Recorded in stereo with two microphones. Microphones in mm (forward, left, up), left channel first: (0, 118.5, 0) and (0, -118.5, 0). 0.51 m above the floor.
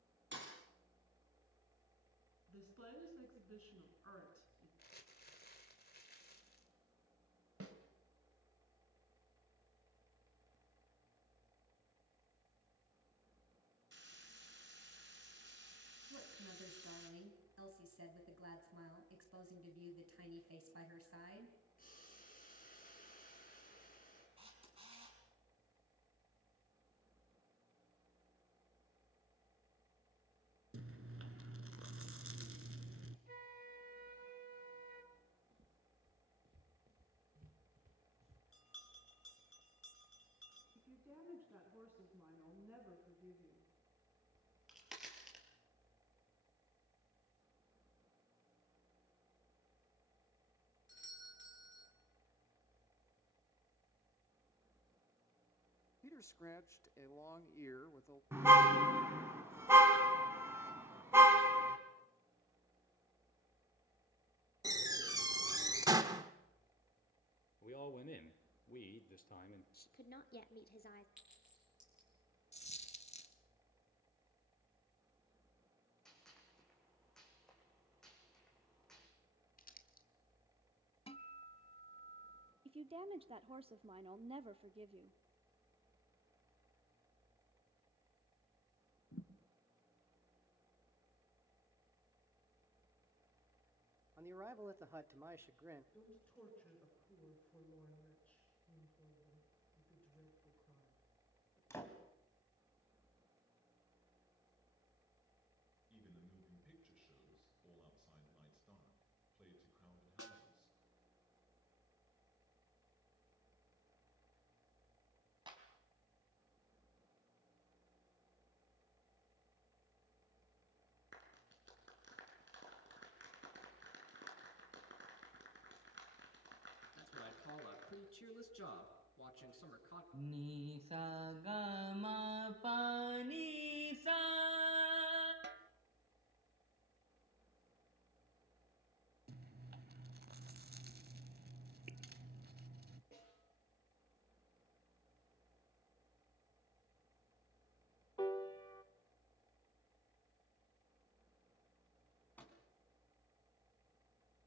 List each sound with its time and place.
0.3 s a thud: 50° right (ahead or behind), 5.5 m
2.5 s a woman speaking: 70° right (ahead or behind), 5.5 m
4.8 s crumpling: 40° left (ahead or behind), 2 m
7.6 s a snare drum: 70° right (ahead or behind), 2.5 m
13.9 s frying: 50° right (ahead or behind), 3 m
16.1 s a woman speaking: 75° right (ahead or behind), 4 m
21.8 s boiling: 35° left (ahead or behind), 5 m
24.4 s a camera shutter: 25° right (ahead or behind), 6 m
30.7 s chewing: 65° right (ahead or behind), 1.7 m
33.3 s a flute: 40° right (ahead or behind), 2.5 m
35.1 s footsteps: 55° right (ahead or behind), 3.5 m; by 38.4 s 25° right (ahead or behind), 2 m
38.5 s a bell: 65° left (ahead or behind), 4 m
40.8 s a woman speaking: 10° right (ahead or behind), 7 m
44.4 s a crack: centre (ahead or behind), 5 m
50.9 s a doorbell: 50° left (ahead or behind), 2.5 m
56.0 s a man speaking: 10° left (ahead or behind), 0.7 m
58.3 s a car horn: 10° right (ahead or behind), 2.5 m
64.6 s a door slam: 15° right (ahead or behind), 1.1 m
67.6 s a man speaking: 35° left (ahead or behind), 1.2 m
69.7 s a woman speaking: 40° left (ahead or behind), 1.4 m
71.2 s a clink: 5° right (ahead or behind), 7.5 m
72.5 s a dropped coin: 30° left (ahead or behind), 1.1 m
76.0 s a gunshot: centre (ahead or behind), 5.5 m
79.6 s crumpling: 35° left (ahead or behind), 1.5 m
81.1 s a guitar: 25° left (ahead or behind), 0.7 m
82.7 s a woman speaking: 25° right (ahead or behind), 0.7 m
89.1 s a thud: 80° left, 1.8 m
94.2 s a man speaking: 10° right (ahead or behind), 1.0 m
95.9 s a woman speaking: 5° left (ahead or behind), 8 m
101.7 s a door slam: 10° left (ahead or behind), 3 m
105.9 s a man speaking: 5° right (ahead or behind), 8.5 m
110.2 s a snare drum: 75° left (ahead or behind), 1.7 m
115.5 s a clap: 20° right (ahead or behind), 3.5 m
121.1 s a clap: 50° right (ahead or behind), 4.5 m
127.0 s a man speaking: 65° left (ahead or behind), 6 m
130.1 s singing: 25° right (ahead or behind), 1.8 m
135.4 s a snare drum: 50° right (ahead or behind), 0.6 m
139.3 s chewing: 45° right (ahead or behind), 0.6 m
143.1 s a snare drum: 40° right (ahead or behind), 10 m
148.2 s a piano: 20° left (ahead or behind), 1.0 m
152.4 s a microwave: 5° left (ahead or behind), 3.5 m